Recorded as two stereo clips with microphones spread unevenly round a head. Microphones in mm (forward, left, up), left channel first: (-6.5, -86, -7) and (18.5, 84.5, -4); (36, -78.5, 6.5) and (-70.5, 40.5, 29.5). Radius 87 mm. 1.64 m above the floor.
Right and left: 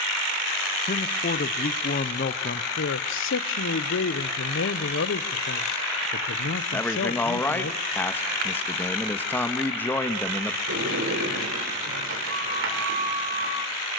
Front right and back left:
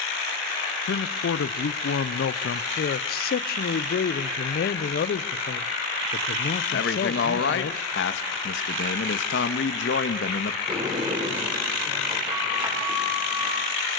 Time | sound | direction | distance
0.9 | a man speaking | 55° right | 0.9 m
2.8 | a man speaking | 80° right | 1.0 m
6.7 | a man speaking | 20° right | 1.8 m
10.7 | a sliding door | 65° left | 4.5 m